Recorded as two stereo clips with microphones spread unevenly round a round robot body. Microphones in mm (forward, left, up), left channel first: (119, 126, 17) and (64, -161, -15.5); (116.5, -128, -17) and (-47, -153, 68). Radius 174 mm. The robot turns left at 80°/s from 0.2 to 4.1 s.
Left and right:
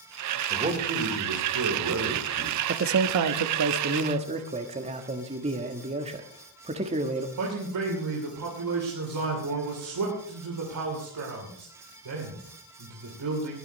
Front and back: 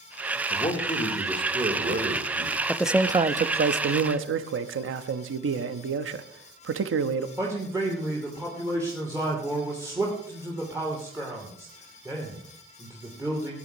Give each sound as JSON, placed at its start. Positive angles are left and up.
{"t": 0.5, "sound": "a man speaking", "azimuth_deg": -30, "distance_m": 3.0}
{"t": 2.7, "sound": "a man speaking", "azimuth_deg": -55, "distance_m": 1.0}
{"t": 7.4, "sound": "a man speaking", "azimuth_deg": -90, "distance_m": 3.0}